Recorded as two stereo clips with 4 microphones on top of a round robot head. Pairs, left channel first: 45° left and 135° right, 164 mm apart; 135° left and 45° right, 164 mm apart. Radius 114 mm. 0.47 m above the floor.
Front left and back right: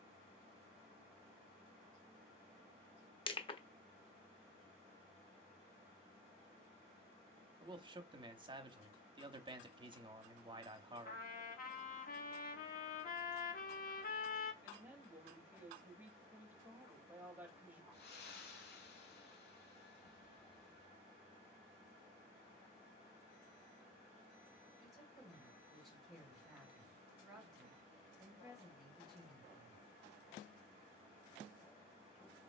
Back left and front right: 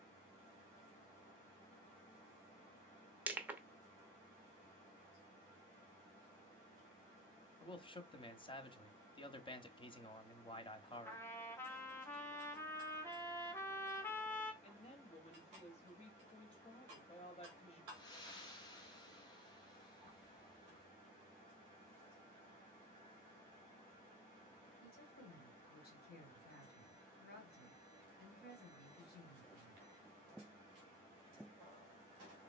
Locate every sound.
3.3 s crushing: 30° left, 0.8 m
7.6 s a man speaking: straight behind, 0.8 m
11.1 s a trumpet: 60° left, 1.2 m
14.6 s a woman speaking: 150° left, 1.2 m
17.9 s breathing: 75° left, 0.8 m
24.8 s a woman speaking: 135° left, 2.5 m